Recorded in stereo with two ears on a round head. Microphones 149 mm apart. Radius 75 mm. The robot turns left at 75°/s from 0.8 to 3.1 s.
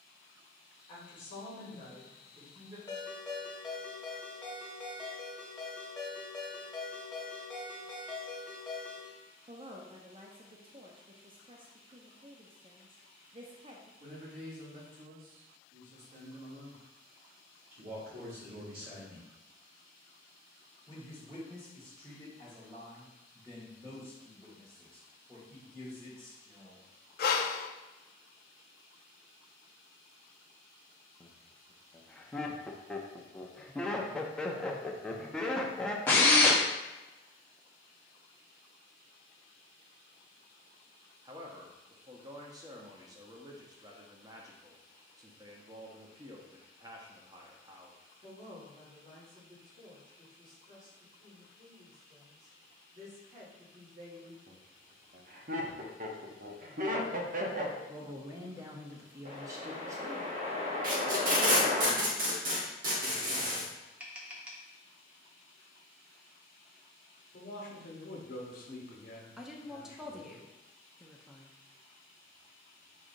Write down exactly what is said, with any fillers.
After Solomon died, the kingdom Below, by the lights of the torch which was thrust between the paving stones, this head. Whatever days are left to us, we shall spend them alone. She walked towards the door beside me. When his witness is treated as a lie, then most he witnesses, for he gives it still. However, the foregoing ceremonies are religious rather than magical, since they involve an appeal to the compassion of higher power. Below, by the lights of the torch which was thrust between the paving stones, this head would be veiled. Bobo ran down into the field and stood beside her. Washington would go to sleep again. I didn't want to bother you, he replied.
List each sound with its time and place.
0.9 s a woman speaking: 120° left, 2.5 m; by 2.8 s 25° right, 2.5 m
2.9 s a ringtone: 20° left (ahead or behind), 1.3 m; by 9.1 s 5° left (ahead or behind), 1.3 m
9.5 s a woman speaking: 30° right (ahead or behind), 0.5 m
14.0 s a man speaking: 55° right (ahead or behind), 2 m
17.7 s a man speaking: 55° right (ahead or behind), 1.7 m
20.9 s a man speaking: 20° right (ahead or behind), 2 m
27.2 s breathing: 60° left (ahead or behind), 0.5 m
31.2 s laughter: 5° left (ahead or behind), 0.5 m
36.1 s a drill: 10° left (ahead or behind), 1.0 m
41.2 s a man speaking: 20° right (ahead or behind), 0.8 m
48.2 s a woman speaking: 55° right (ahead or behind), 2 m
54.5 s laughter: 50° right (ahead or behind), 0.8 m
57.9 s a man speaking: 20° right (ahead or behind), 0.7 m
59.2 s a whoosh: 45° right (ahead or behind), 1.0 m
60.8 s tape being pulled: 50° right (ahead or behind), 1.1 m
64.0 s tapping: 5° right (ahead or behind), 0.7 m
67.3 s a man speaking: 55° left (ahead or behind), 1.2 m
69.4 s a woman speaking: 5° right (ahead or behind), 0.5 m